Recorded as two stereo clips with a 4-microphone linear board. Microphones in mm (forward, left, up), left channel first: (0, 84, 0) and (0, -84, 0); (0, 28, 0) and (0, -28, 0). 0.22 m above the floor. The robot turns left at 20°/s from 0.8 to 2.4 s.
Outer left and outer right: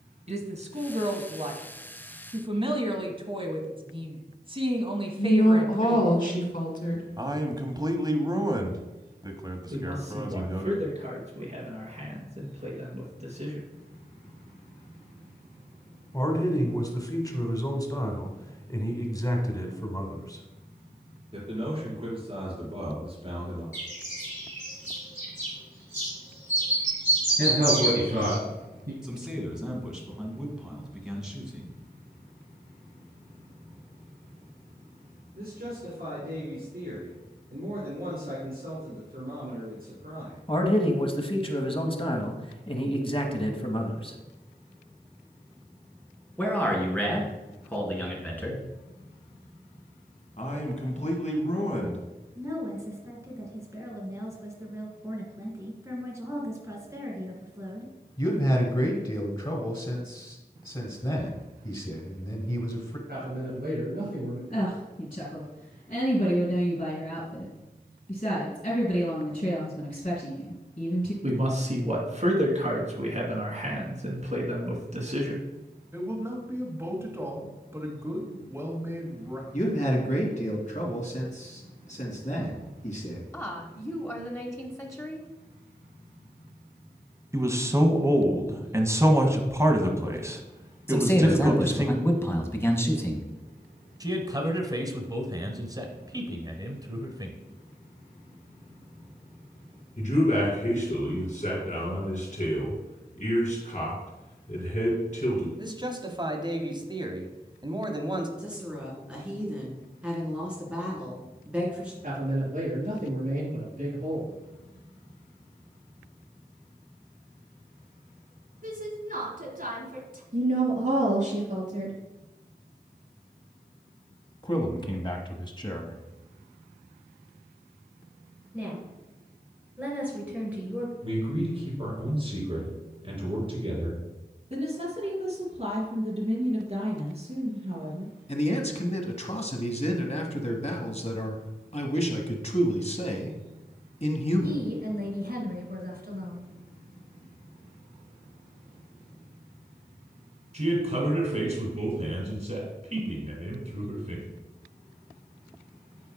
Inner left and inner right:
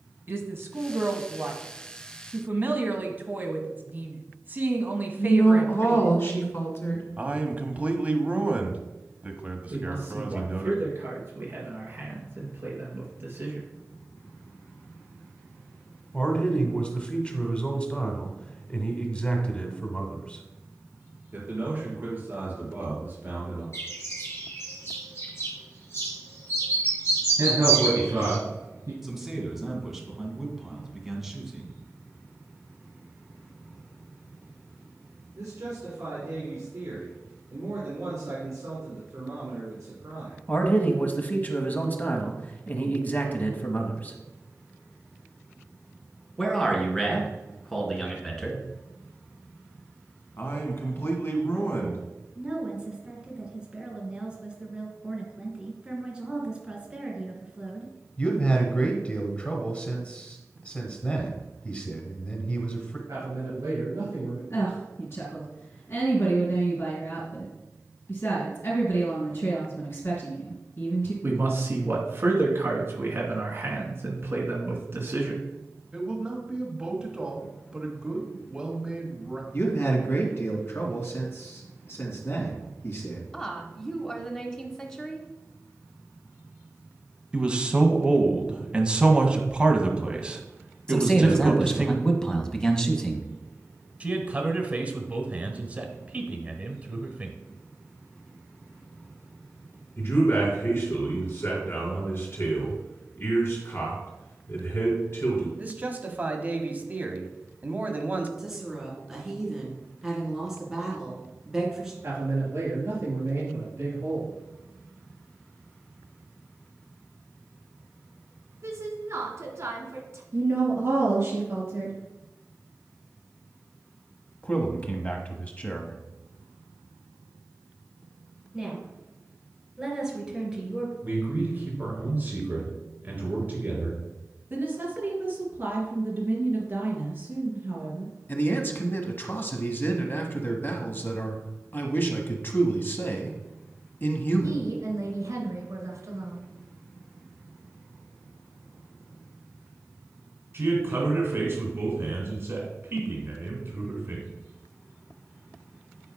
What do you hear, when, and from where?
0.3 s a woman speaking: 95° right, 1.4 m; by 6.1 s 125° right, 1.4 m
5.2 s a woman speaking: 50° left (ahead or behind), 1.9 m
7.2 s a man speaking: 25° right (ahead or behind), 1.1 m
9.7 s a man speaking: 40° right (ahead or behind), 3.5 m
16.1 s a man speaking: 20° left (ahead or behind), 1.3 m
21.3 s a man speaking: 35° right (ahead or behind), 3.5 m
23.7 s a bird: 50° left (ahead or behind), 2.5 m
27.4 s a man speaking: 65° right (ahead or behind), 3.5 m
29.0 s a man speaking: 5° right (ahead or behind), 1.9 m
35.4 s a man speaking: 60° right (ahead or behind), 3 m
40.5 s a man speaking: 30° left (ahead or behind), 1.2 m
46.4 s a man speaking: 10° left (ahead or behind), 2.5 m
50.4 s a man speaking: 45° left (ahead or behind), 2 m
52.4 s a woman speaking: 15° right (ahead or behind), 2.5 m
58.2 s a man speaking: 30° left (ahead or behind), 1.6 m
63.1 s a man speaking: 70° right (ahead or behind), 4 m
64.5 s a woman speaking: 50° left (ahead or behind), 3.5 m
71.2 s a man speaking: 45° right (ahead or behind), 2.5 m
75.9 s a man speaking: 15° right (ahead or behind), 1.5 m
79.5 s a man speaking: 45° left (ahead or behind), 2.5 m
83.3 s a woman speaking: 15° left (ahead or behind), 1.2 m
87.3 s a man speaking: 15° right (ahead or behind), 1.2 m
90.9 s a man speaking: 15° left (ahead or behind), 1.2 m
94.0 s a man speaking: 25° right (ahead or behind), 1.2 m
100.0 s a man speaking: 45° left (ahead or behind), 3.5 m
105.6 s a man speaking: 25° right (ahead or behind), 1.2 m
108.4 s a woman speaking: 5° right (ahead or behind), 3 m
112.0 s a man speaking: 50° right (ahead or behind), 4.5 m
118.6 s a woman speaking: 55° right (ahead or behind), 2.5 m
120.3 s a woman speaking: 45° right (ahead or behind), 4.5 m
124.4 s a man speaking: 25° left (ahead or behind), 1.1 m
128.5 s a woman speaking: 10° right (ahead or behind), 3 m
131.0 s a man speaking: 30° right (ahead or behind), 4 m
134.5 s a woman speaking: 40° right (ahead or behind), 3 m
138.3 s a man speaking: 40° left (ahead or behind), 1.2 m
144.4 s a woman speaking: 70° right (ahead or behind), 2.5 m
150.5 s a man speaking: 45° right (ahead or behind), 1.8 m